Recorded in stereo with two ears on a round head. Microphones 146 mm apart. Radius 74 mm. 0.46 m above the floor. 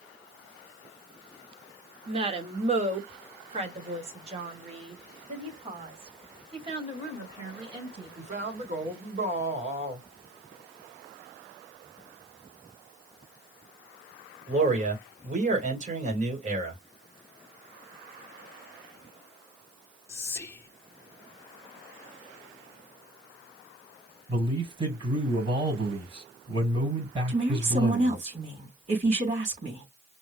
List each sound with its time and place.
2.1 s a woman speaking: 35° right (ahead or behind), 1.2 m
8.2 s a man speaking: 45° right (ahead or behind), 2 m
14.5 s a man speaking: 50° right (ahead or behind), 2.5 m
20.1 s whispering: 15° left (ahead or behind), 0.8 m
24.3 s a man speaking: 30° right (ahead or behind), 4.5 m
27.3 s a woman speaking: 45° right (ahead or behind), 4 m